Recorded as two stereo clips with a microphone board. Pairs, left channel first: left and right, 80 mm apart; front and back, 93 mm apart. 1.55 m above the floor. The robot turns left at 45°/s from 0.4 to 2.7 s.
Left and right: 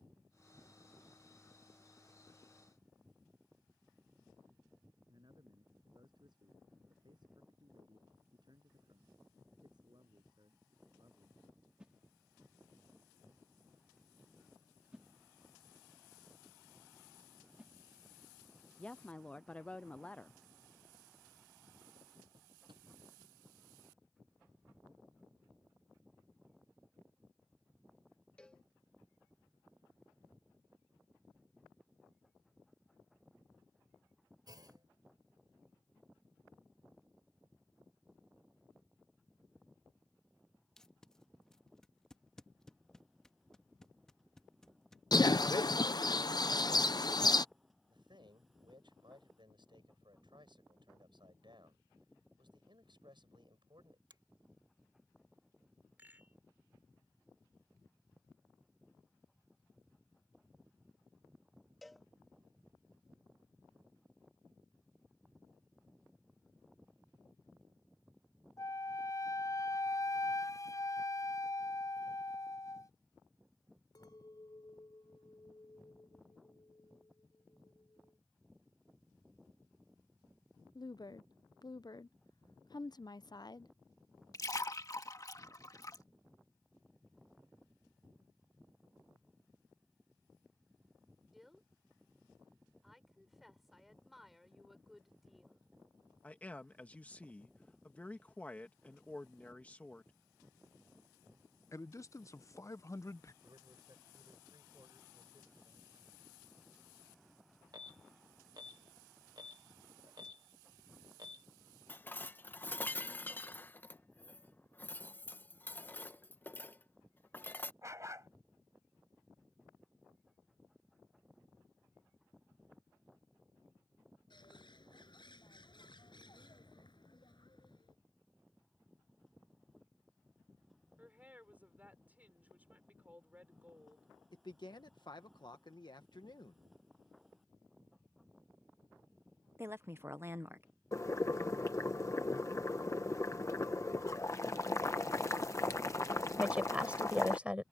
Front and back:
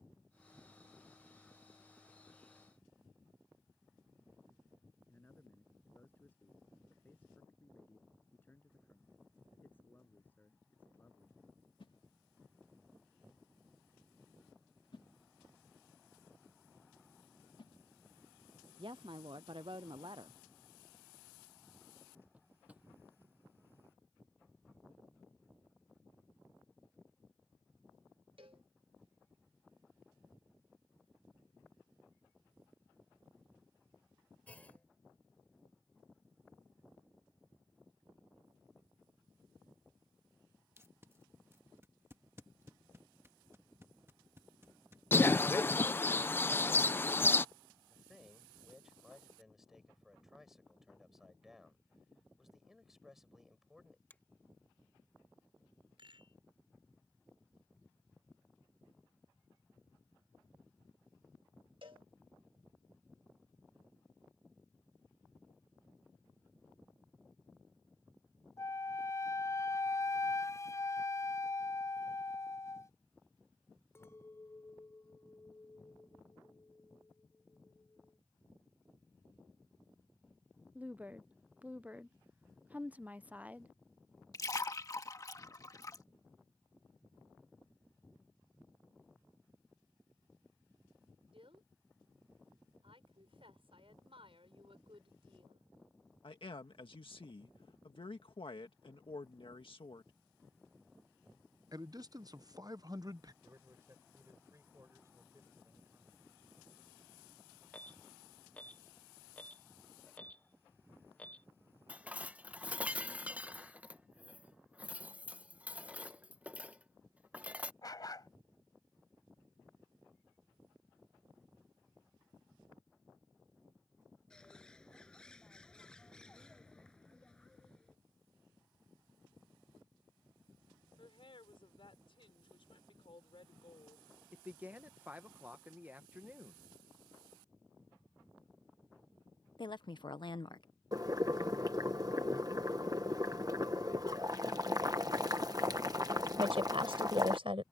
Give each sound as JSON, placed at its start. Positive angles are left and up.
{"t": 5.1, "sound": "a man speaking", "azimuth_deg": -70}
{"t": 11.8, "sound": "a whoosh", "azimuth_deg": -15}
{"t": 18.8, "sound": "a woman speaking", "azimuth_deg": 160}
{"t": 22.3, "sound": "a drawer", "azimuth_deg": -105}
{"t": 28.4, "sound": "a cowbell", "azimuth_deg": 170}
{"t": 34.5, "sound": "a clunk", "azimuth_deg": -70}
{"t": 40.8, "sound": "tape being pulled", "azimuth_deg": 165}
{"t": 45.1, "sound": "a bird", "azimuth_deg": 65}
{"t": 47.9, "sound": "a man speaking", "azimuth_deg": -95}
{"t": 54.1, "sound": "a finger snap", "azimuth_deg": -70}
{"t": 56.0, "sound": "a rattle", "azimuth_deg": -155}
{"t": 61.8, "sound": "a cowbell", "azimuth_deg": 180}
{"t": 68.6, "sound": "a flute", "azimuth_deg": 50}
{"t": 74.0, "sound": "a clink", "azimuth_deg": 60}
{"t": 80.8, "sound": "a woman speaking", "azimuth_deg": 110}
{"t": 84.3, "sound": "a splash", "azimuth_deg": 50}
{"t": 91.3, "sound": "a woman speaking", "azimuth_deg": 180}
{"t": 96.2, "sound": "a man speaking", "azimuth_deg": 20}
{"t": 101.7, "sound": "a man speaking", "azimuth_deg": 135}
{"t": 103.4, "sound": "a man speaking", "azimuth_deg": -125}
{"t": 107.7, "sound": "an alarm", "azimuth_deg": -75}
{"t": 111.9, "sound": "dishes clattering", "azimuth_deg": 120}
{"t": 117.8, "sound": "a dog barking", "azimuth_deg": -45}
{"t": 124.3, "sound": "a bird", "azimuth_deg": 80}
{"t": 131.0, "sound": "a woman speaking", "azimuth_deg": -20}
{"t": 134.3, "sound": "a man speaking", "azimuth_deg": 110}
{"t": 139.6, "sound": "a woman speaking", "azimuth_deg": -30}
{"t": 140.9, "sound": "boiling", "azimuth_deg": 135}
{"t": 146.4, "sound": "a woman speaking", "azimuth_deg": -165}